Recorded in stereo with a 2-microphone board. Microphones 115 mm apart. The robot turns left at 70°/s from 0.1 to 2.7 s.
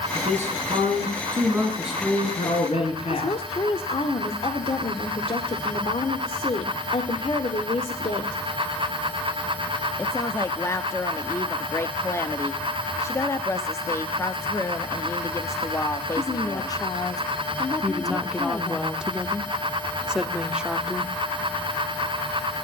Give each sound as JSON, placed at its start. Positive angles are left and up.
{"t": 0.1, "sound": "a man speaking", "azimuth_deg": -55, "distance_m": 7.0}
{"t": 3.1, "sound": "a woman speaking", "side_deg": 50, "distance_m": 1.9}
{"t": 10.0, "sound": "a woman speaking", "side_deg": 20, "distance_m": 1.0}
{"t": 16.2, "sound": "a woman speaking", "side_deg": 30, "distance_m": 1.3}
{"t": 17.8, "sound": "a woman speaking", "side_deg": -10, "distance_m": 1.1}